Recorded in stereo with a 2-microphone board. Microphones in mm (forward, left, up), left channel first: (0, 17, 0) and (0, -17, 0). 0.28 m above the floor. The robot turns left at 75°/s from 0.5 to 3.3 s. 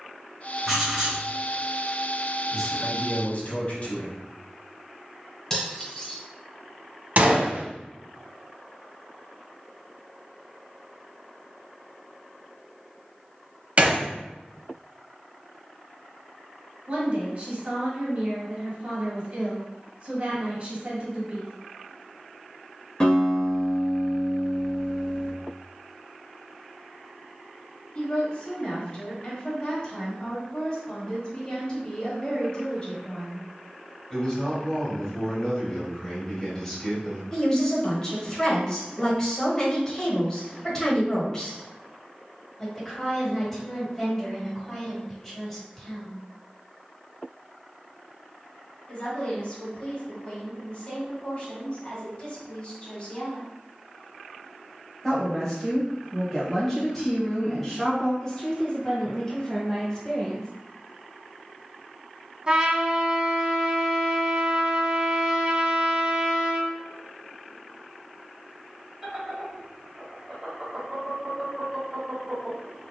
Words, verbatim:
This idea was torture to him. One day she saw in her mirror that her father was ill, so that night she said to the bee, He wrote soon after, and from that time our correspondence began to be a very diligent one. It was not long before another young crane began to skip and He uses a bunch of threads, like so many cables or tiny ropes. Like the cry of an itinerant vendor in a quiet and picturesque town. His ugliness would please the queen in the same proportions as it displeased Jerseyella. That will rest you. We'll get lunch at a tea room and shop all. His truth is abundantly confirmed by experience.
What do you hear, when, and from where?
0.7 s writing: 5° left, 1.8 m; by 1.2 s 35° right, 1.8 m
2.5 s a man speaking: 170° left, 1.5 m; by 4.2 s 115° left, 1.5 m
5.5 s cutlery clinking: 15° left (ahead or behind), 1.2 m
7.2 s a gunshot: 50° right (ahead or behind), 0.7 m
13.8 s a gunshot: 45° right (ahead or behind), 0.7 m
16.9 s a woman speaking: 40° right (ahead or behind), 1.6 m
23.0 s a guitar: 20° left (ahead or behind), 1.5 m
27.9 s a woman speaking: 30° left (ahead or behind), 1.2 m
34.1 s a man speaking: 15° left (ahead or behind), 1.9 m
37.3 s a woman speaking: 15° left (ahead or behind), 1.2 m
42.6 s a woman speaking: 10° left (ahead or behind), 1.5 m
48.9 s a woman speaking: 35° left (ahead or behind), 1.9 m
55.0 s a woman speaking: 10° left (ahead or behind), 1.2 m
58.2 s a woman speaking: 20° left (ahead or behind), 1.5 m
62.5 s a trumpet: 25° right (ahead or behind), 0.5 m
69.0 s laughter: 20° right (ahead or behind), 1.5 m